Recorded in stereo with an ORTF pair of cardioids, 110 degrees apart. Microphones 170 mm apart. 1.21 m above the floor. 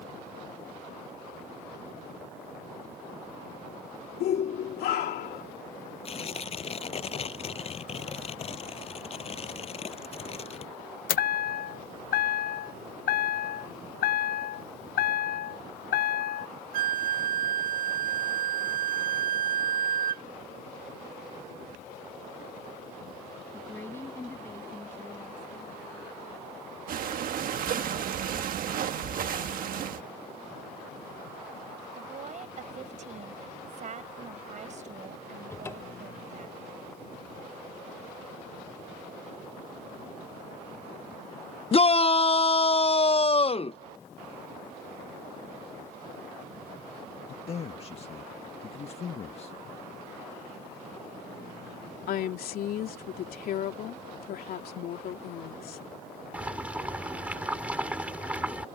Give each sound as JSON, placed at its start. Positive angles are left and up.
{"t": 4.2, "sound": "a shout", "azimuth_deg": 70}
{"t": 6.0, "sound": "tearing paper", "azimuth_deg": 35}
{"t": 11.1, "sound": "a chime", "azimuth_deg": 60}
{"t": 16.7, "sound": "a flute", "azimuth_deg": -60}
{"t": 23.5, "sound": "a woman speaking", "azimuth_deg": 15}
{"t": 26.9, "sound": "breathing", "azimuth_deg": -55}
{"t": 31.9, "sound": "a woman speaking", "azimuth_deg": -45}
{"t": 35.5, "sound": "a cupboard door", "azimuth_deg": 15}
{"t": 41.7, "sound": "a shout", "azimuth_deg": 35}
{"t": 47.3, "sound": "a man speaking", "azimuth_deg": 35}
{"t": 52.1, "sound": "a woman speaking", "azimuth_deg": 60}
{"t": 56.3, "sound": "boiling", "azimuth_deg": -10}